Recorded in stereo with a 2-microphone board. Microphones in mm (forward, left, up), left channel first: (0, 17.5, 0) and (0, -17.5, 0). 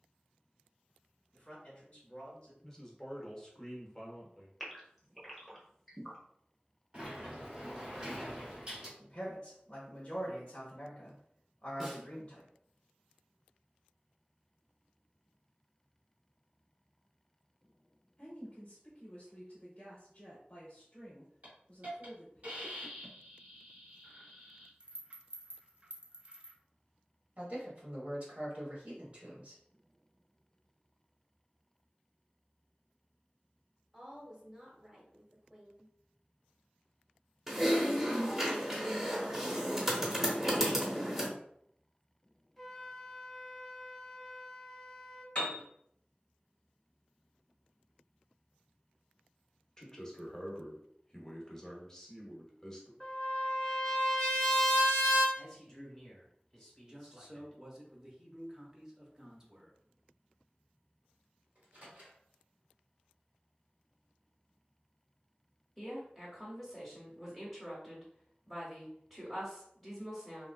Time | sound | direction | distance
1.3 | a man speaking | 25° left (ahead or behind) | 1.5 m
2.6 | a man speaking | 15° left (ahead or behind) | 0.9 m
4.6 | a gasp | 5° right (ahead or behind) | 0.9 m
6.9 | a sliding door | 25° right (ahead or behind) | 1.3 m
9.0 | a man speaking | 30° left (ahead or behind) | 1.1 m
11.8 | a snare drum | 10° right (ahead or behind) | 1.6 m
18.2 | a woman speaking | 30° left (ahead or behind) | 1.0 m
21.4 | a hiss | 50° right (ahead or behind) | 1.6 m
24.8 | a rattle | 30° right (ahead or behind) | 0.5 m
27.4 | a man speaking | 40° right (ahead or behind) | 1.5 m
33.9 | a woman speaking | 10° right (ahead or behind) | 1.2 m
37.5 | typing on a keyboard | 10° right (ahead or behind) | 0.8 m
42.6 | a flute | 5° left (ahead or behind) | 0.6 m
45.4 | a piano | 30° left (ahead or behind) | 1.8 m
49.8 | a man speaking | 15° left (ahead or behind) | 0.8 m
53.0 | a trumpet | 5° left (ahead or behind) | 1.7 m
55.4 | a man speaking | 10° left (ahead or behind) | 1.1 m
56.8 | a man speaking | 20° right (ahead or behind) | 0.7 m
61.5 | a microwave | 45° right (ahead or behind) | 1.9 m
65.8 | a woman speaking | centre (ahead or behind) | 0.9 m